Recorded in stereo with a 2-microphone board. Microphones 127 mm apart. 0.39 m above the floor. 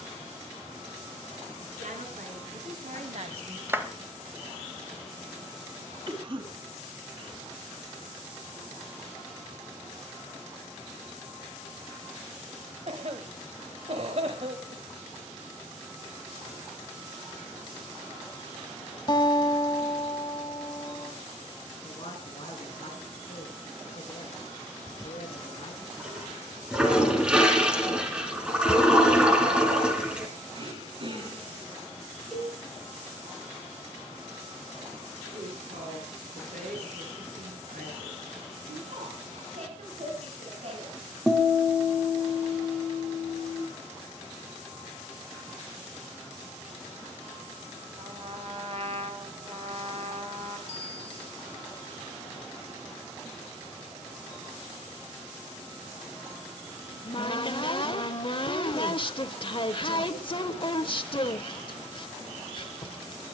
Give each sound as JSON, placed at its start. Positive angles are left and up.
{"t": 1.6, "sound": "a woman speaking", "side_deg": -80, "distance_m": 4.0}
{"t": 3.7, "sound": "a clap", "side_deg": -20, "distance_m": 1.3}
{"t": 6.1, "sound": "a cough", "side_deg": -40, "distance_m": 3.0}
{"t": 12.9, "sound": "a cough", "side_deg": -55, "distance_m": 1.4}
{"t": 19.1, "sound": "a guitar", "side_deg": 35, "distance_m": 1.7}
{"t": 21.8, "sound": "a man speaking", "side_deg": 40, "distance_m": 5.5}
{"t": 24.9, "sound": "a toilet flushing", "side_deg": -10, "distance_m": 2.5}
{"t": 30.5, "sound": "throat clearing", "side_deg": -45, "distance_m": 7.5}
{"t": 32.3, "sound": "a cowbell", "side_deg": 0, "distance_m": 8.0}
{"t": 35.3, "sound": "a woman speaking", "side_deg": -80, "distance_m": 6.5}
{"t": 38.7, "sound": "a woman speaking", "side_deg": -60, "distance_m": 3.5}
{"t": 41.3, "sound": "a guitar", "side_deg": 0, "distance_m": 1.7}
{"t": 48.0, "sound": "a trumpet", "side_deg": -45, "distance_m": 2.5}
{"t": 50.7, "sound": "a bicycle bell", "side_deg": 50, "distance_m": 8.5}
{"t": 56.8, "sound": "a cupboard door", "side_deg": 40, "distance_m": 1.1}